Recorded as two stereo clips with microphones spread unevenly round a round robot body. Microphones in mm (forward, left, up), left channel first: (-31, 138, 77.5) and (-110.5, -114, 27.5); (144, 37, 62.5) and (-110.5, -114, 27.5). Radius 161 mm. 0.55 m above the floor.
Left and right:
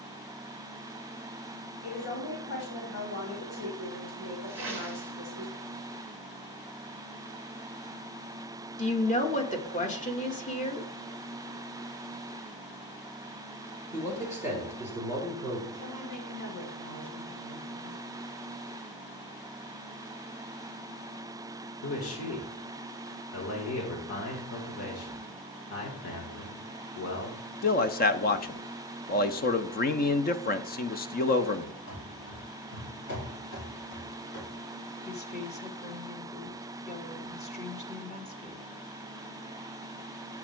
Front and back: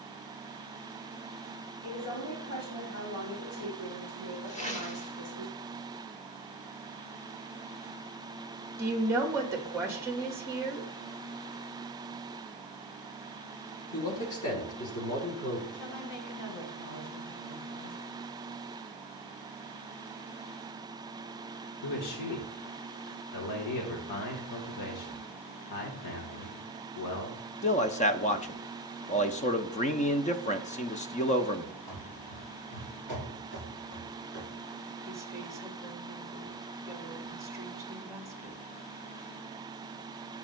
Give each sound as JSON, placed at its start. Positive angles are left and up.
{"t": 1.8, "sound": "a woman speaking", "azimuth_deg": 75, "distance_m": 5.0}
{"t": 4.5, "sound": "a whoosh", "azimuth_deg": -35, "distance_m": 1.4}
{"t": 8.8, "sound": "a woman speaking", "azimuth_deg": 140, "distance_m": 1.4}
{"t": 13.9, "sound": "a man speaking", "azimuth_deg": 5, "distance_m": 3.0}
{"t": 15.7, "sound": "a woman speaking", "azimuth_deg": 10, "distance_m": 3.0}
{"t": 21.8, "sound": "a man speaking", "azimuth_deg": 25, "distance_m": 1.6}
{"t": 27.6, "sound": "a man speaking", "azimuth_deg": 75, "distance_m": 0.6}
{"t": 31.9, "sound": "running footsteps", "azimuth_deg": 105, "distance_m": 5.0}
{"t": 35.0, "sound": "a woman speaking", "azimuth_deg": 140, "distance_m": 1.5}